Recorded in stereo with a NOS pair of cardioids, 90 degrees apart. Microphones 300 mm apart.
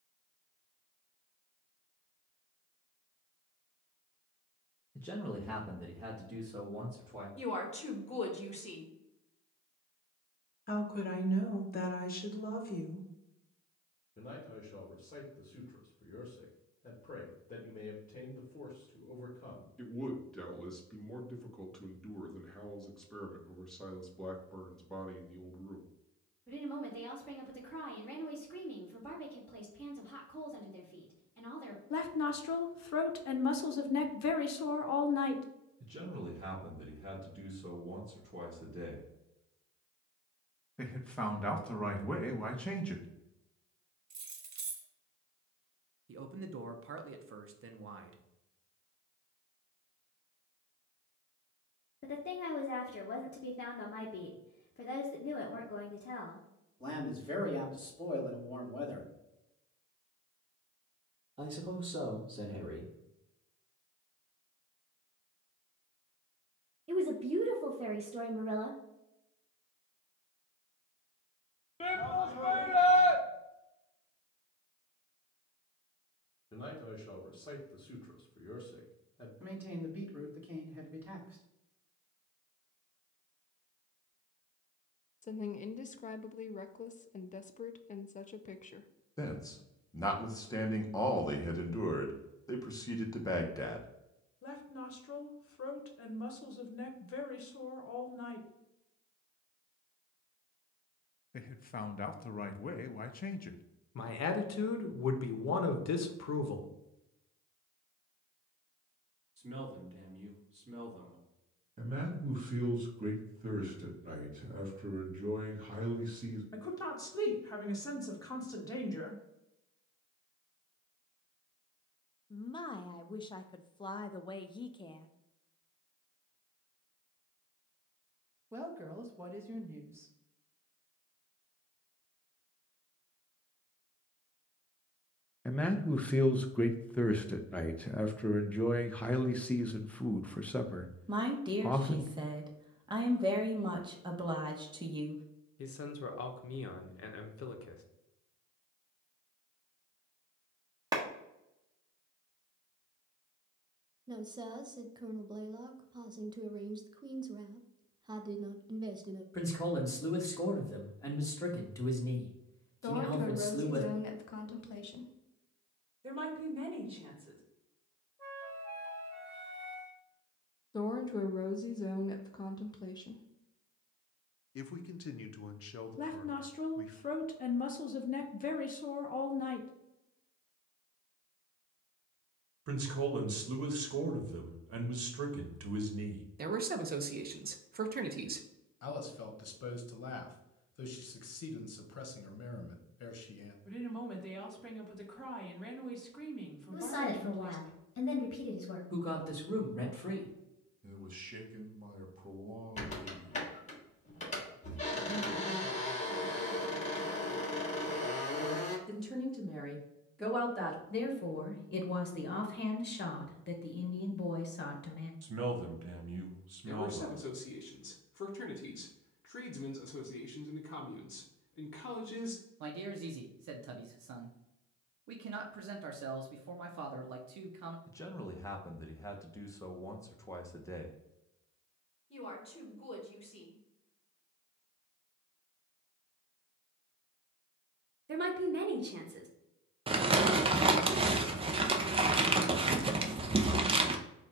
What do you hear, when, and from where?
5.0 s a man speaking: 10° left, 0.8 m; by 7.3 s 15° right, 1.9 m
7.4 s a woman speaking: 20° left, 1.6 m
10.7 s a woman speaking: 30° left, 1.3 m
14.2 s a man speaking: 25° left, 1.4 m
19.8 s a man speaking: straight ahead, 1.5 m
26.5 s a woman speaking: 5° left, 2.5 m
31.9 s a woman speaking: 65° left, 0.8 m
35.8 s a man speaking: 25° right, 2 m
40.8 s a man speaking: 5° left, 1.1 m
44.1 s keys jangling: 65° right, 1.2 m
46.1 s a man speaking: 45° right, 0.8 m
52.0 s a woman speaking: 35° left, 1.0 m
56.8 s a man speaking: 15° left, 2.5 m
61.4 s a man speaking: 15° right, 2.5 m
66.9 s a woman speaking: 20° right, 0.7 m
71.8 s a shout: 20° left, 1.1 m
76.5 s a man speaking: 15° left, 1.4 m
79.4 s a man speaking: 5° right, 2 m
85.2 s a woman speaking: 25° left, 0.5 m
89.2 s a man speaking: 10° left, 1.0 m
94.4 s a woman speaking: 50° left, 1.1 m
101.3 s a man speaking: 30° left, 0.6 m
104.0 s a man speaking: 60° left, 0.9 m
109.4 s a man speaking: 20° right, 2.5 m
111.8 s a man speaking: 25° right, 2.0 m
116.5 s a woman speaking: 10° left, 1.6 m
122.3 s a woman speaking: 15° left, 0.6 m
128.5 s a woman speaking: 10° right, 1.2 m
135.4 s a man speaking: 5° left, 0.6 m
141.1 s a woman speaking: 15° right, 1.1 m
145.6 s a man speaking: 50° left, 0.9 m
150.9 s a clap: 15° right, 1.4 m
154.1 s a woman speaking: 15° right, 0.7 m
159.3 s a man speaking: 10° left, 1.6 m
162.8 s a woman speaking: 70° left, 1.1 m
166.0 s a woman speaking: 20° right, 2.0 m
168.2 s a flute: 10° left, 2.5 m
170.7 s a woman speaking: 15° left, 0.5 m
174.6 s a man speaking: 50° left, 0.8 m
176.0 s a woman speaking: 30° left, 0.7 m
182.7 s a man speaking: 50° right, 1.2 m
186.4 s a man speaking: 30° right, 0.8 m
188.8 s a man speaking: 55° left, 1.1 m
193.7 s a woman speaking: straight ahead, 2.0 m
196.7 s a woman speaking: 50° left, 1.2 m
198.9 s a woman speaking: 10° left, 1.9 m
200.8 s a man speaking: 25° right, 1.7 m
202.8 s a squeak: 25° left, 1.5 m
208.9 s a woman speaking: straight ahead, 2 m
210.9 s a woman speaking: 35° left, 1.3 m
215.2 s a man speaking: 55° right, 1.3 m
216.7 s a man speaking: 45° left, 0.9 m
222.6 s a man speaking: 70° right, 0.8 m
227.9 s a man speaking: 10° left, 1.0 m
232.1 s a woman speaking: 20° left, 1.7 m
238.1 s a woman speaking: 35° right, 1.2 m
239.9 s crumpling: 20° right, 0.7 m